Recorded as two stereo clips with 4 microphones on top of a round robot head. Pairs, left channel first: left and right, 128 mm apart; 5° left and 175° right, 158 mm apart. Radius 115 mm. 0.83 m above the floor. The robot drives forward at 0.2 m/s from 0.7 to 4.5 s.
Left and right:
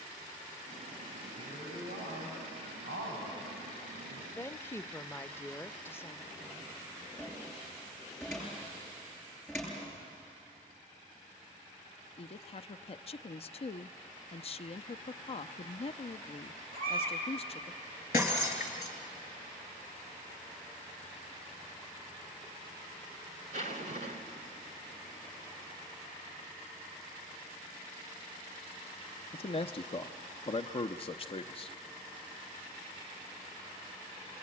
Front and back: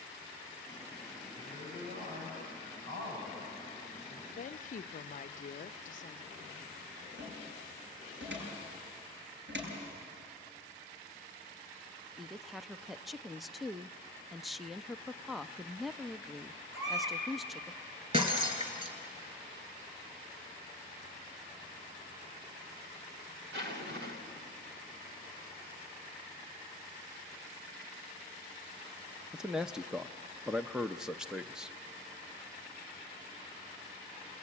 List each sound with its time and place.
1.4 s a woman speaking: 125° right, 5 m; by 4.3 s 130° right, 5.5 m
4.4 s a woman speaking: 20° left, 0.7 m
7.2 s a cupboard door: 175° left, 8 m
12.2 s a woman speaking: 95° left, 0.5 m
16.7 s a baby crying: 150° right, 6.5 m
18.1 s breaking glass: 135° left, 3.5 m
23.5 s a zipper: 145° right, 1.9 m
29.3 s a man speaking: 100° left, 0.7 m